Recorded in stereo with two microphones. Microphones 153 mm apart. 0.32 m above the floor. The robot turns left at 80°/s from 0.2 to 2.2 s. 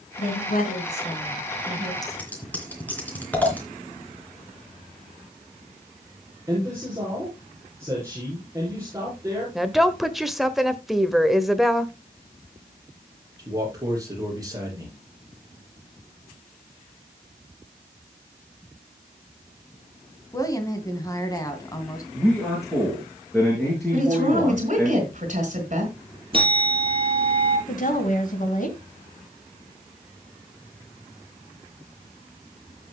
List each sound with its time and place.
0.2 s a woman speaking: 115° left, 3 m; by 1.9 s 25° right, 3 m
2.0 s scissors: 25° left (ahead or behind), 3.5 m; by 3.6 s 10° left (ahead or behind), 3.5 m
6.5 s a man speaking: 15° right (ahead or behind), 6.5 m
9.6 s a woman speaking: centre (ahead or behind), 1.0 m
13.4 s a man speaking: 25° right (ahead or behind), 7.5 m
20.3 s a woman speaking: 25° left (ahead or behind), 2.5 m
22.1 s a man speaking: centre (ahead or behind), 5 m
23.9 s a woman speaking: 50° right (ahead or behind), 4 m
26.3 s a bell: 35° right (ahead or behind), 4.5 m
27.7 s a woman speaking: 60° left (ahead or behind), 3 m